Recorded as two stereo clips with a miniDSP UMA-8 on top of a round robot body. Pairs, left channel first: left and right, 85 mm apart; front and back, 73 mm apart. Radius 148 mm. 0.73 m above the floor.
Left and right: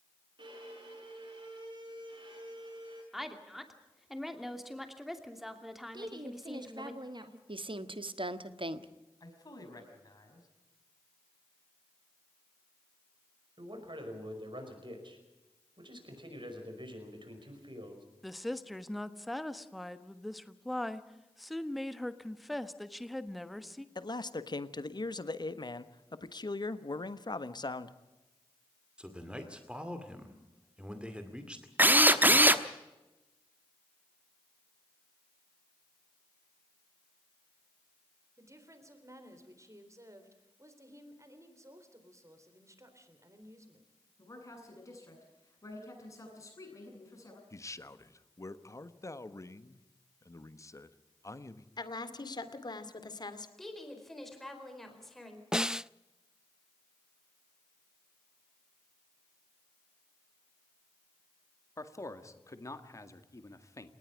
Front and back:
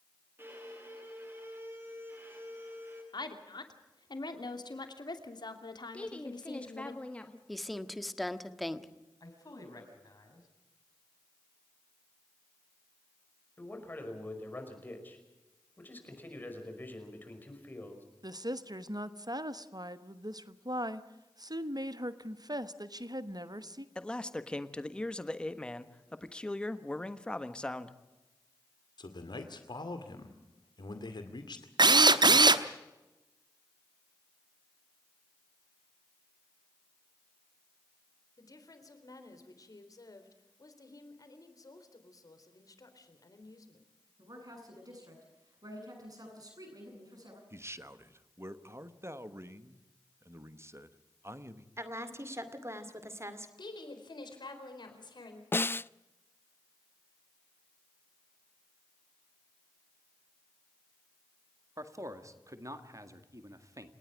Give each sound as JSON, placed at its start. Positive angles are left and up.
{"t": 0.4, "sound": "a violin", "azimuth_deg": -120, "distance_m": 10.0}
{"t": 3.1, "sound": "a woman speaking", "azimuth_deg": -5, "distance_m": 3.0}
{"t": 5.9, "sound": "a woman speaking", "azimuth_deg": -70, "distance_m": 1.6}
{"t": 7.5, "sound": "a woman speaking", "azimuth_deg": -90, "distance_m": 1.6}
{"t": 9.2, "sound": "a man speaking", "azimuth_deg": 40, "distance_m": 5.0}
{"t": 13.6, "sound": "a man speaking", "azimuth_deg": -65, "distance_m": 5.5}
{"t": 18.2, "sound": "a woman speaking", "azimuth_deg": 180, "distance_m": 1.4}
{"t": 23.9, "sound": "a man speaking", "azimuth_deg": 75, "distance_m": 1.5}
{"t": 29.0, "sound": "a man speaking", "azimuth_deg": -15, "distance_m": 2.5}
{"t": 31.8, "sound": "a drill", "azimuth_deg": -160, "distance_m": 1.0}
{"t": 38.4, "sound": "a woman speaking", "azimuth_deg": -35, "distance_m": 3.5}
{"t": 44.2, "sound": "a woman speaking", "azimuth_deg": 145, "distance_m": 8.5}
{"t": 47.5, "sound": "a man speaking", "azimuth_deg": 135, "distance_m": 1.4}
{"t": 51.8, "sound": "a woman speaking", "azimuth_deg": 125, "distance_m": 2.5}
{"t": 53.6, "sound": "a woman speaking", "azimuth_deg": 0, "distance_m": 4.5}
{"t": 55.5, "sound": "a snare drum", "azimuth_deg": -15, "distance_m": 0.5}
{"t": 61.8, "sound": "a man speaking", "azimuth_deg": 140, "distance_m": 2.0}